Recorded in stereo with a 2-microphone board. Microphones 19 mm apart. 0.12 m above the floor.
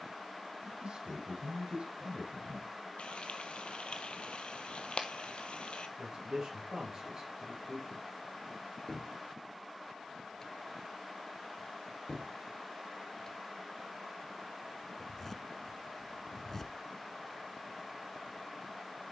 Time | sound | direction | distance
0.6 | a man speaking | 55° right (ahead or behind) | 4 m
3.0 | frying | 65° left (ahead or behind) | 1.2 m
6.0 | a man speaking | 40° right (ahead or behind) | 3 m
8.9 | a cupboard door | 30° left (ahead or behind) | 1.5 m
15.0 | a zipper | 20° left (ahead or behind) | 0.8 m